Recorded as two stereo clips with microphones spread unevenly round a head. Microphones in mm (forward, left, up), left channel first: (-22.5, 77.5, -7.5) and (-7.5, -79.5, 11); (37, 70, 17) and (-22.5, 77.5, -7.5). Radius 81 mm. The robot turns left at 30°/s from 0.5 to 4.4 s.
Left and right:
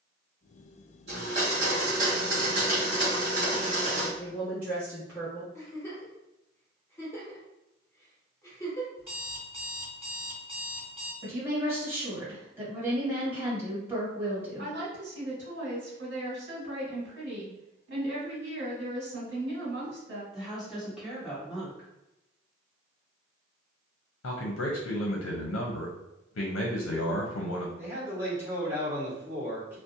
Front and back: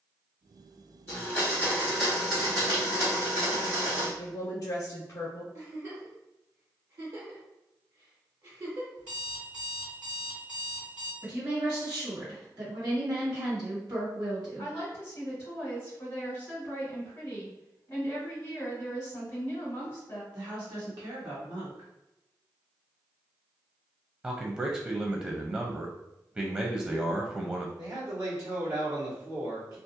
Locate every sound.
1.1 s a blender: 40° right, 1.4 m; by 4.1 s 130° right, 1.4 m
4.2 s a woman speaking: 15° left, 0.6 m; by 5.5 s 10° left, 0.6 m
5.5 s a giggle: 165° left, 1.0 m
9.0 s an alarm clock: 160° right, 1.7 m
11.2 s a woman speaking: 160° right, 1.6 m
14.6 s a woman speaking: 70° right, 1.2 m
20.3 s a woman speaking: 170° right, 1.4 m
24.2 s a man speaking: 100° left, 0.5 m
27.8 s a man speaking: 165° right, 1.3 m